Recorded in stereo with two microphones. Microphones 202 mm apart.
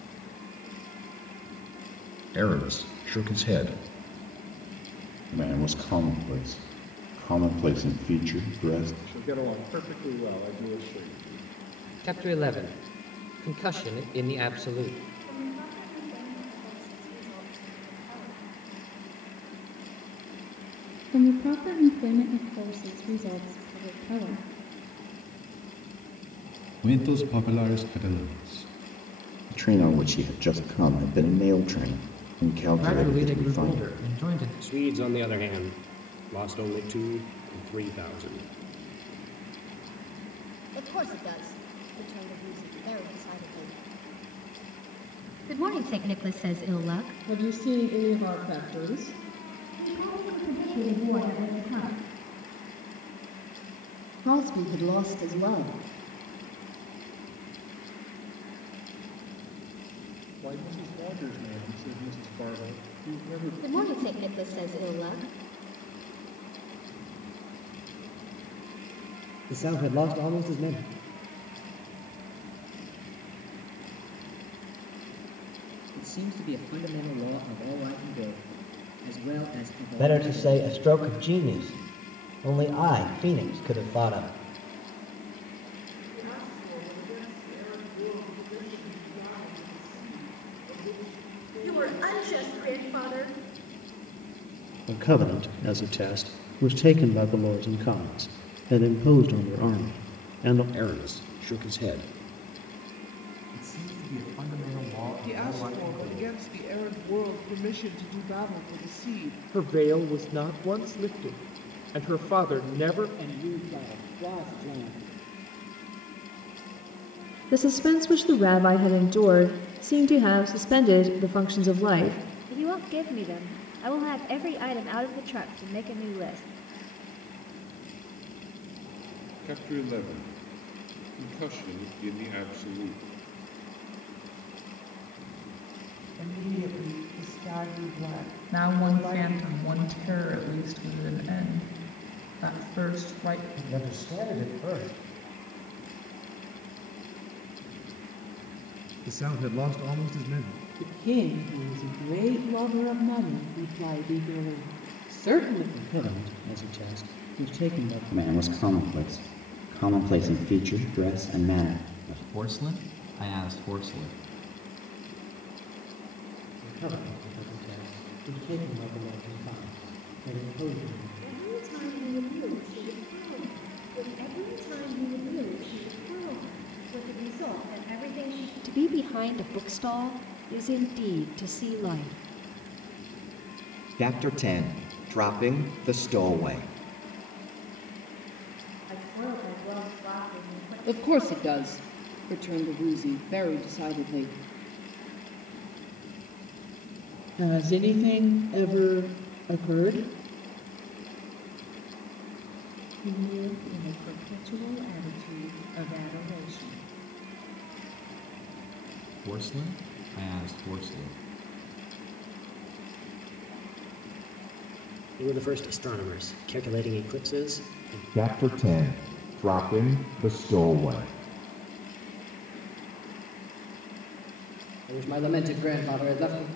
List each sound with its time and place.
2.3 s a man speaking: 10° left (ahead or behind), 1.8 m
5.3 s a man speaking: 40° left (ahead or behind), 2.5 m
9.0 s a man speaking: 65° left (ahead or behind), 3 m
12.0 s a man speaking: 15° left (ahead or behind), 1.9 m
15.3 s a woman speaking: 25° left (ahead or behind), 8.5 m
21.1 s a woman speaking: 50° left (ahead or behind), 2.5 m
26.8 s a man speaking: 45° left (ahead or behind), 2.5 m
29.5 s a man speaking: 50° left (ahead or behind), 2 m
32.8 s a man speaking: 5° left (ahead or behind), 4 m
34.6 s a man speaking: 30° left (ahead or behind), 2 m
40.8 s a woman speaking: 60° left (ahead or behind), 3 m
45.5 s a woman speaking: 5° right (ahead or behind), 1.5 m
47.3 s a woman speaking: 65° left (ahead or behind), 6 m
49.8 s a woman speaking: 80° left, 7.5 m
54.2 s a woman speaking: 75° left (ahead or behind), 4 m
60.4 s a man speaking: 65° left (ahead or behind), 5 m
63.6 s a woman speaking: 70° left (ahead or behind), 4 m
69.5 s a man speaking: 30° left (ahead or behind), 1.9 m
76.0 s a man speaking: 55° left (ahead or behind), 3 m
80.0 s a man speaking: 20° left (ahead or behind), 3 m
86.1 s a woman speaking: 80° left, 7 m
91.6 s a woman speaking: 80° left, 7.5 m
94.9 s a man speaking: 50° left (ahead or behind), 2 m
100.7 s a man speaking: 25° left (ahead or behind), 1.4 m
103.5 s a man speaking: 15° left (ahead or behind), 7.5 m
105.2 s a woman speaking: 55° left (ahead or behind), 2.5 m
109.5 s a woman speaking: 20° left (ahead or behind), 1.3 m
113.2 s a man speaking: 35° left (ahead or behind), 2.5 m
117.5 s a woman speaking: 25° left (ahead or behind), 1.1 m
122.5 s a woman speaking: 15° left (ahead or behind), 1.3 m
129.4 s a man speaking: 50° left (ahead or behind), 2 m
136.2 s a woman speaking: 20° left (ahead or behind), 7 m
138.5 s a woman speaking: 70° left (ahead or behind), 5.5 m
143.6 s a man speaking: 20° left (ahead or behind), 5.5 m
149.1 s a man speaking: 20° right (ahead or behind), 1.1 m
150.8 s a woman speaking: 45° left (ahead or behind), 3.5 m
155.7 s a man speaking: 55° left (ahead or behind), 3.5 m
158.1 s a man speaking: 30° left (ahead or behind), 1.9 m
162.3 s a man speaking: 5° left (ahead or behind), 3.5 m
166.6 s a man speaking: 45° left (ahead or behind), 7.5 m
171.2 s a woman speaking: 75° left (ahead or behind), 5.5 m
174.2 s a woman speaking: 55° left (ahead or behind), 9.5 m
178.6 s a woman speaking: 25° left (ahead or behind), 1.4 m
184.0 s a man speaking: 40° left (ahead or behind), 1.9 m
188.9 s a woman speaking: 60° left (ahead or behind), 8 m
190.9 s a woman speaking: 55° left (ahead or behind), 2.5 m
197.4 s a woman speaking: 30° left (ahead or behind), 1.9 m
203.0 s a woman speaking: 65° left (ahead or behind), 4.5 m
209.2 s a man speaking: 5° left (ahead or behind), 3.5 m
215.2 s a man speaking: 20° left (ahead or behind), 1.8 m
218.2 s a man speaking: 5° right (ahead or behind), 3 m
224.9 s a man speaking: 50° left (ahead or behind), 6.5 m